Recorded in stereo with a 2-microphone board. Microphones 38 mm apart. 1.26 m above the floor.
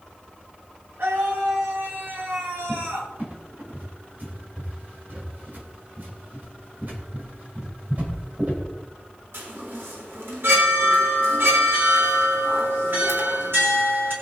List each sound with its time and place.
1.0 s a scream: 85° right, 4.5 m; by 3.1 s 75° right (ahead or behind), 4.5 m
2.7 s a cupboard door: 55° right (ahead or behind), 4 m
9.3 s a chime: 80° right, 3.5 m